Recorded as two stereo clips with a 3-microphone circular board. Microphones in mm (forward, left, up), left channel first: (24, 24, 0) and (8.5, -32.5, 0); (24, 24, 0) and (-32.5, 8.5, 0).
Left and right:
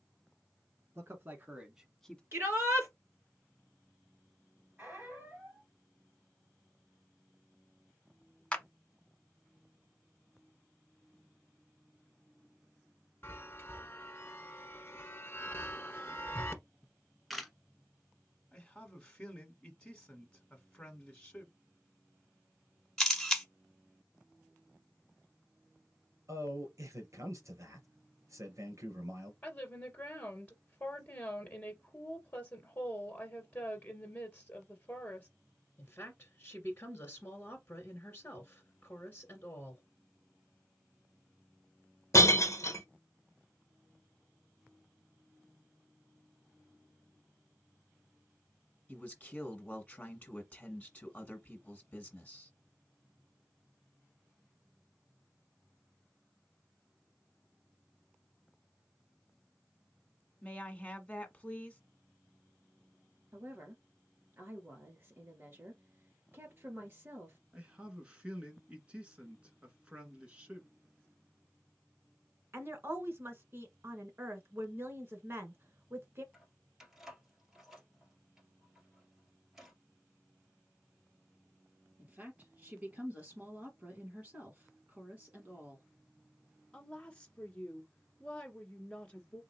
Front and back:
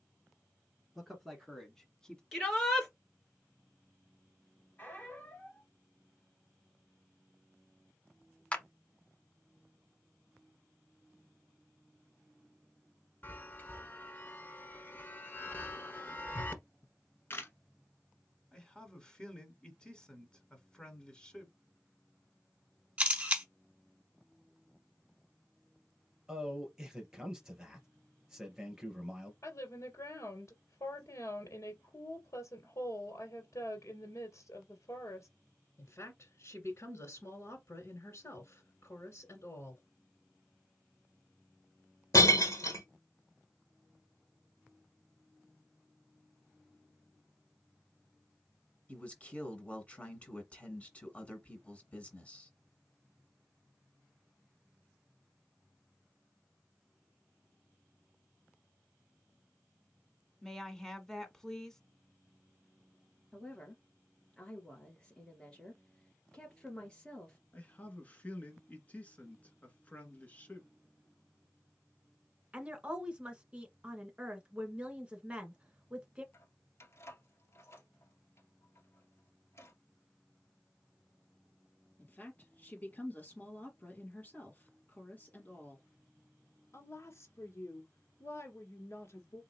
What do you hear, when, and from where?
0.9 s a man speaking: 75° right, 1.7 m; by 2.2 s 60° left, 1.1 m
2.3 s a shout: 65° right, 3 m
4.8 s a squeak: 50° right, 3 m
8.5 s a clap: 45° left, 1.0 m
13.2 s a chime: 50° left, 1.1 m
16.8 s a camera shutter: 10° right, 0.9 m
18.5 s a man speaking: 55° left, 1.5 m
23.0 s a camera shutter: 145° left, 1.0 m
26.3 s a man speaking: 85° right, 2 m
29.4 s a woman speaking: 15° left, 2 m
35.8 s a woman speaking: 25° left, 2.0 m
42.1 s breaking glass: 35° left, 1.1 m
48.9 s a man speaking: 50° left, 1.6 m
60.4 s a woman speaking: 85° left, 1.1 m
63.3 s a woman speaking: 55° right, 2.5 m
67.5 s a man speaking: 40° right, 1.7 m
72.5 s a woman speaking: 110° right, 1.3 m
76.3 s keys jangling: 25° right, 1.8 m
82.0 s a woman speaking: 45° right, 3 m
86.7 s a woman speaking: 10° left, 1.8 m